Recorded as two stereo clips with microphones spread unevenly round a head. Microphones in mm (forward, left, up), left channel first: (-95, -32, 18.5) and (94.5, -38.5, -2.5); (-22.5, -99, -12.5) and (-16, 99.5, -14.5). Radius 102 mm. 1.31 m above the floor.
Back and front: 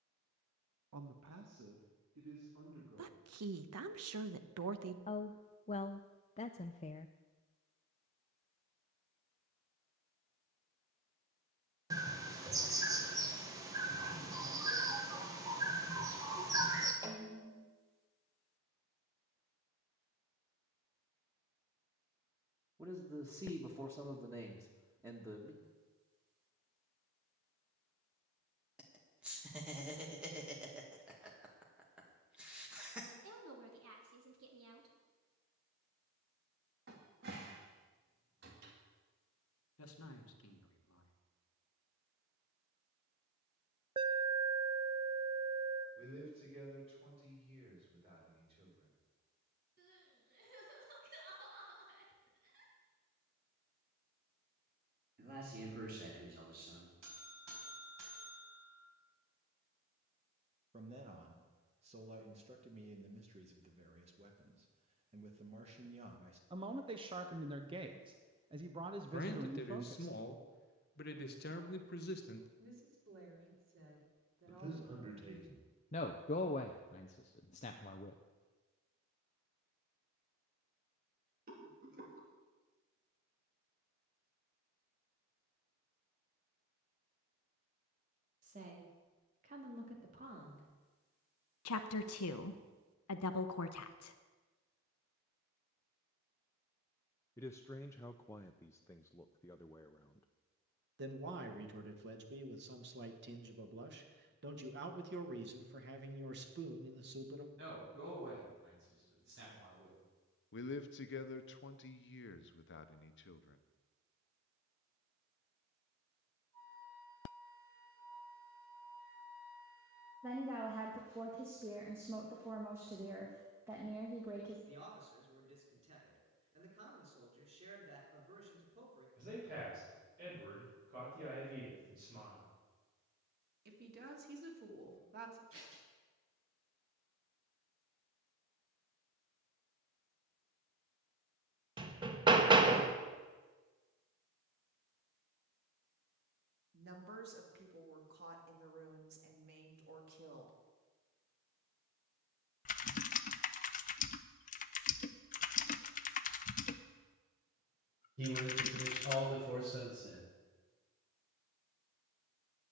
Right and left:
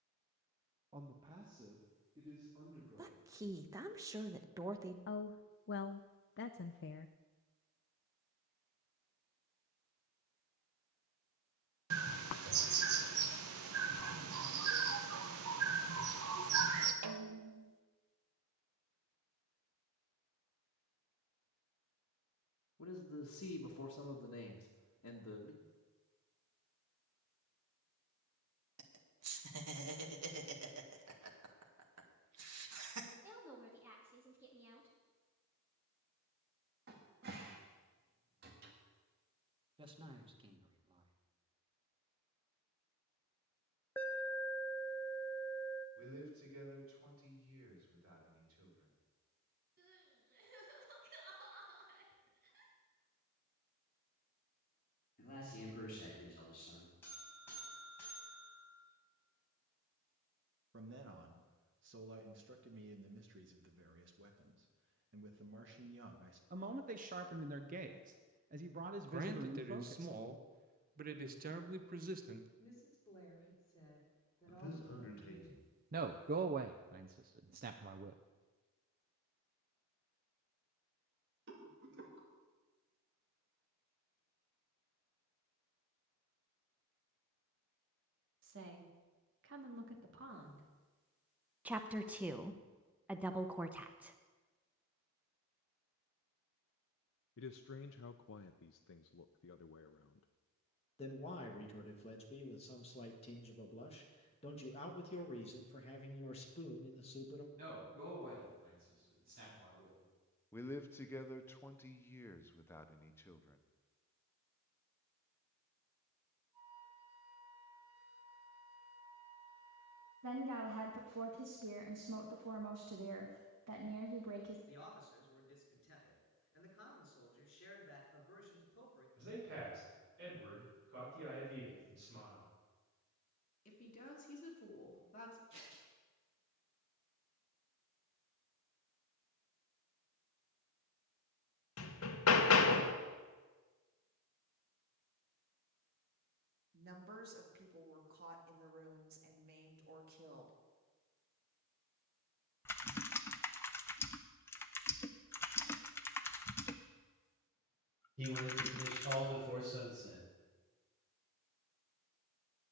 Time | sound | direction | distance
0.9 | a man speaking | 20° left | 0.6 m
3.0 | a woman speaking | 15° left | 0.9 m
5.1 | a woman speaking | 125° right | 0.6 m
11.9 | a bird | 70° left | 0.9 m
17.0 | a snare drum | 75° left | 0.8 m
22.8 | a man speaking | 75° right | 1.3 m
28.8 | laughter | 80° left | 2.0 m
33.2 | a woman speaking | 10° left | 2.5 m
36.9 | a cupboard door | 45° left | 1.8 m
39.8 | a man speaking | 155° left | 1.6 m
44.0 | an alarm | 15° right | 0.8 m
46.0 | a man speaking | 60° left | 4 m
49.8 | crying | 50° left | 3 m
55.2 | a man speaking | 40° right | 3 m
57.0 | a buzzer | 10° right | 5 m
60.7 | a man speaking | 55° left | 1.7 m
66.5 | a man speaking | 50° left | 0.7 m
69.1 | a man speaking | 135° left | 1.2 m
72.6 | a woman speaking | 20° right | 4 m
74.5 | a man speaking | 60° right | 4 m
75.9 | a man speaking | 125° left | 0.6 m
81.5 | a rattle | 50° left | 2.5 m
88.4 | a woman speaking | 55° left | 2 m
91.7 | a woman speaking | 170° left | 0.7 m
97.4 | a man speaking | 105° right | 0.6 m
101.0 | a man speaking | 30° right | 1.8 m
107.6 | a man speaking | 40° left | 7 m
110.5 | a man speaking | 170° right | 0.8 m
116.5 | a flute | 10° left | 6.5 m
120.2 | a woman speaking | 75° left | 1.4 m
124.7 | a man speaking | 55° right | 4.5 m
129.2 | a man speaking | 50° left | 6 m
133.7 | a woman speaking | 35° right | 2.5 m
135.5 | scissors | 25° left | 7 m
141.8 | hammering | 65° right | 1.1 m
146.7 | a woman speaking | 45° left | 2 m
152.7 | typing on a keyboard | 165° right | 0.5 m
158.2 | a man speaking | 30° left | 6.5 m